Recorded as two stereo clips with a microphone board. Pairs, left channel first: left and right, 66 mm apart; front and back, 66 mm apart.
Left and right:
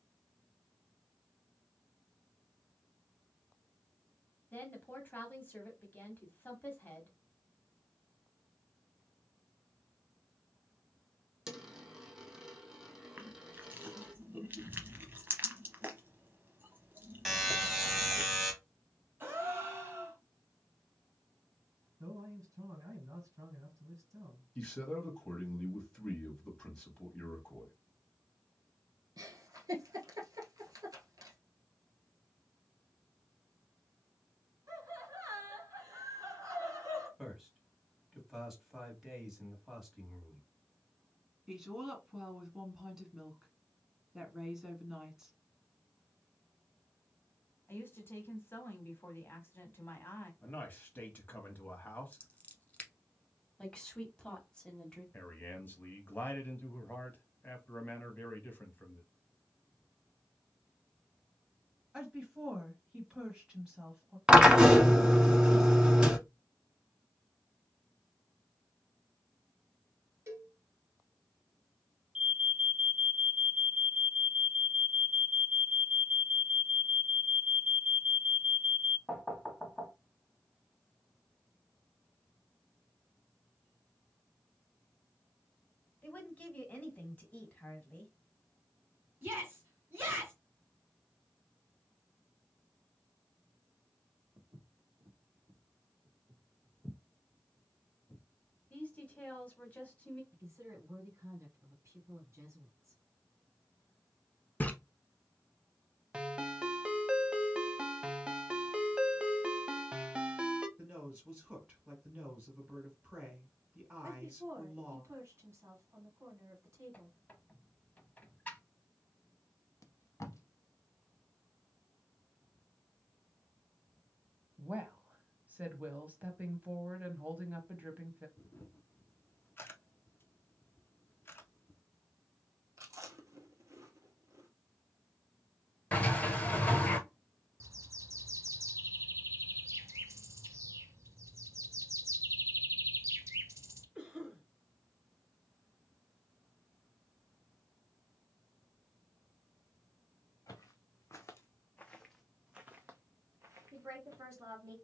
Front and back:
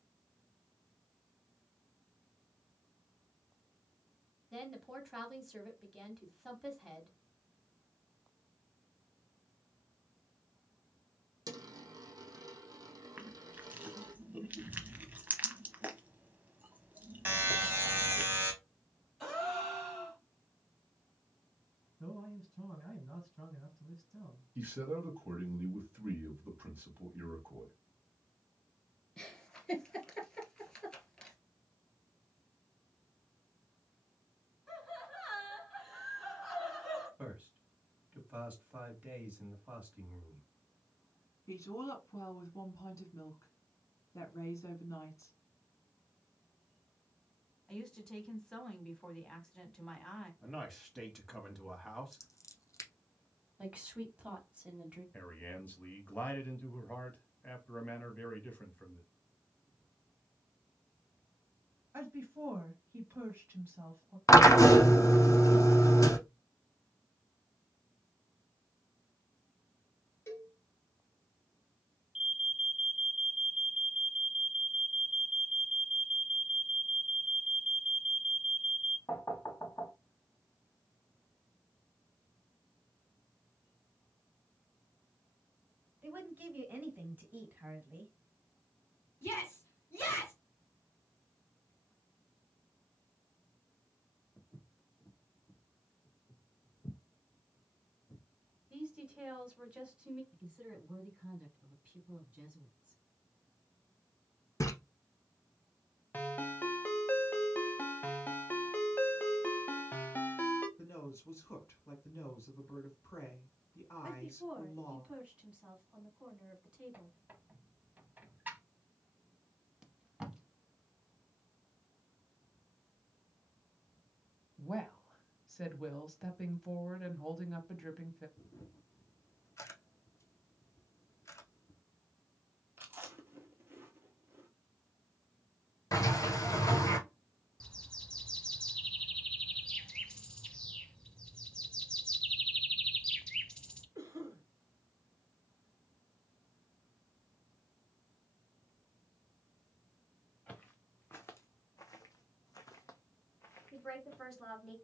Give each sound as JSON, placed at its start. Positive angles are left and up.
{"t": 4.5, "sound": "a woman speaking", "azimuth_deg": 95, "distance_m": 1.4}
{"t": 11.5, "sound": "a dropped coin", "azimuth_deg": -170, "distance_m": 0.7}
{"t": 13.2, "sound": "crushing", "azimuth_deg": -130, "distance_m": 0.7}
{"t": 17.2, "sound": "a buzzer", "azimuth_deg": -175, "distance_m": 1.3}
{"t": 19.2, "sound": "a gasp", "azimuth_deg": -85, "distance_m": 1.8}
{"t": 22.0, "sound": "a man speaking", "azimuth_deg": -85, "distance_m": 2.5}
{"t": 24.6, "sound": "a man speaking", "azimuth_deg": 155, "distance_m": 1.0}
{"t": 29.2, "sound": "a giggle", "azimuth_deg": -75, "distance_m": 1.1}
{"t": 34.7, "sound": "laughter", "azimuth_deg": -90, "distance_m": 2.0}
{"t": 37.2, "sound": "a man speaking", "azimuth_deg": -165, "distance_m": 1.6}
{"t": 41.5, "sound": "a woman speaking", "azimuth_deg": -10, "distance_m": 1.7}
{"t": 47.7, "sound": "a woman speaking", "azimuth_deg": 75, "distance_m": 1.2}
{"t": 50.4, "sound": "a man speaking", "azimuth_deg": 85, "distance_m": 1.0}
{"t": 52.1, "sound": "scissors", "azimuth_deg": 25, "distance_m": 0.8}
{"t": 53.6, "sound": "a woman speaking", "azimuth_deg": 145, "distance_m": 1.4}
{"t": 55.1, "sound": "a man speaking", "azimuth_deg": 50, "distance_m": 1.2}
{"t": 61.9, "sound": "a woman speaking", "azimuth_deg": -160, "distance_m": 1.2}
{"t": 64.3, "sound": "a drill", "azimuth_deg": -15, "distance_m": 0.9}
{"t": 70.3, "sound": "a cowbell", "azimuth_deg": -45, "distance_m": 1.7}
{"t": 72.2, "sound": "an alarm", "azimuth_deg": -120, "distance_m": 0.6}
{"t": 79.1, "sound": "knocking", "azimuth_deg": 5, "distance_m": 0.9}
{"t": 86.0, "sound": "a woman speaking", "azimuth_deg": 140, "distance_m": 1.4}
{"t": 89.2, "sound": "a shout", "azimuth_deg": -40, "distance_m": 2.0}
{"t": 94.4, "sound": "footsteps", "azimuth_deg": -95, "distance_m": 1.4}
{"t": 98.7, "sound": "a woman speaking", "azimuth_deg": 130, "distance_m": 1.6}
{"t": 100.3, "sound": "a woman speaking", "azimuth_deg": -110, "distance_m": 1.6}
{"t": 104.6, "sound": "a splash", "azimuth_deg": 25, "distance_m": 0.8}
{"t": 106.1, "sound": "a ringtone", "azimuth_deg": -30, "distance_m": 0.6}
{"t": 110.8, "sound": "a man speaking", "azimuth_deg": -30, "distance_m": 2.0}
{"t": 114.0, "sound": "a woman speaking", "azimuth_deg": -110, "distance_m": 1.6}
{"t": 116.9, "sound": "a squeak", "azimuth_deg": 140, "distance_m": 0.7}
{"t": 119.8, "sound": "tape being pulled", "azimuth_deg": 105, "distance_m": 0.7}
{"t": 124.6, "sound": "a woman speaking", "azimuth_deg": -80, "distance_m": 1.0}
{"t": 128.4, "sound": "a camera shutter", "azimuth_deg": 35, "distance_m": 0.6}
{"t": 132.8, "sound": "chewing", "azimuth_deg": -125, "distance_m": 1.0}
{"t": 135.9, "sound": "a sliding door", "azimuth_deg": 25, "distance_m": 0.9}
{"t": 137.6, "sound": "a bird", "azimuth_deg": -70, "distance_m": 0.5}
{"t": 143.9, "sound": "a cough", "azimuth_deg": -165, "distance_m": 1.5}
{"t": 150.5, "sound": "footsteps", "azimuth_deg": 65, "distance_m": 1.0}
{"t": 153.7, "sound": "a woman speaking", "azimuth_deg": -85, "distance_m": 2.0}